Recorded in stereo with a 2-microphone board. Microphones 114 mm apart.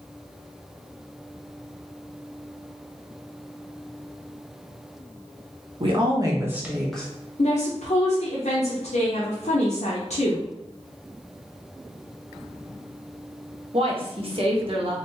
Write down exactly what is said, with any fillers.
We all make mistakes. And I suppose the events of today have a funny side, too. Once he saved their lives.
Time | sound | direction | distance
5.8 | a woman speaking | 50° right (ahead or behind) | 1.0 m
7.4 | a woman speaking | 80° left | 0.8 m
13.7 | a woman speaking | 55° right (ahead or behind) | 0.9 m